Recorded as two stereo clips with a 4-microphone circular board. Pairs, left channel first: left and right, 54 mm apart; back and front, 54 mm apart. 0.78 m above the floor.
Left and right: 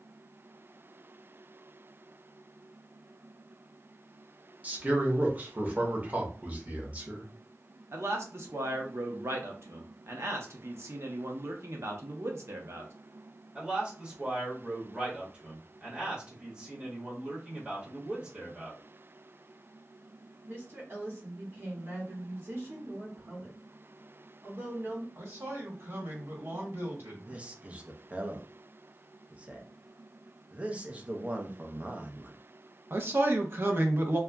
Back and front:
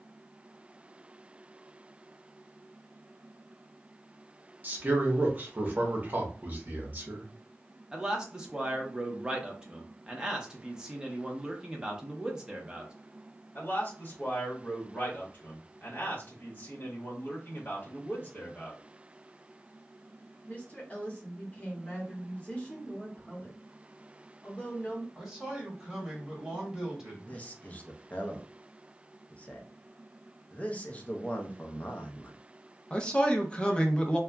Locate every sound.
4.6 s a man speaking: 40° right, 0.9 m
7.9 s a man speaking: 70° right, 0.8 m
13.6 s a man speaking: 155° right, 1.2 m
20.5 s a woman speaking: 125° right, 1.3 m
25.1 s a man speaking: 75° right, 1.4 m
27.3 s a man speaking: 140° right, 0.5 m
32.9 s a man speaking: 115° right, 0.6 m